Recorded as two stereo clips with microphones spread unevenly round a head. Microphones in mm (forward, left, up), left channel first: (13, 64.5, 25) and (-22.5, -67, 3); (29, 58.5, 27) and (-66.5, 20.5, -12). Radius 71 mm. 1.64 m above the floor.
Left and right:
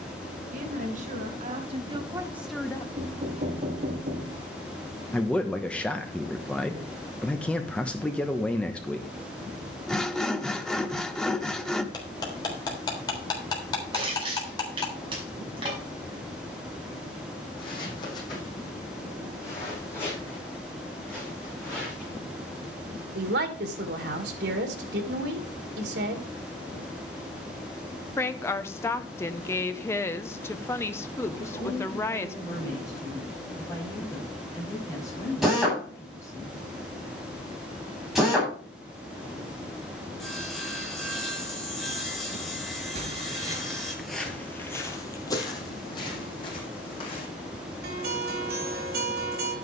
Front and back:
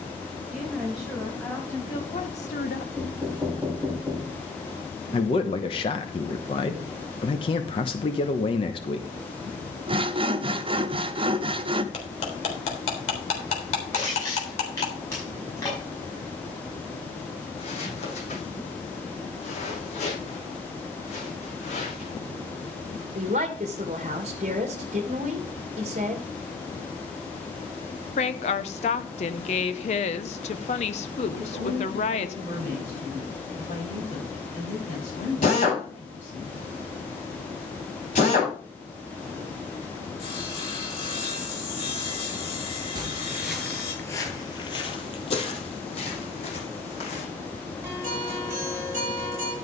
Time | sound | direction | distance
0.5 | a woman speaking | 70° right | 3.5 m
3.0 | knocking | 65° right | 2.5 m
5.1 | a man speaking | 5° right | 1.1 m
9.9 | sawing | 160° left | 1.0 m
11.9 | cutlery clinking | 15° left | 3.5 m
13.9 | crushing | 45° right | 6 m
17.6 | footsteps | 20° left | 5 m
23.1 | a woman speaking | 115° right | 2.5 m
28.2 | a woman speaking | 5° left | 0.9 m
31.4 | a woman speaking | 5° left | 8.5 m
35.4 | a drill | 15° right | 8 m
40.2 | sawing | 10° right | 2.5 m
43.0 | footsteps | 90° right | 1.8 m
47.8 | a guitar | 85° right | 5.5 m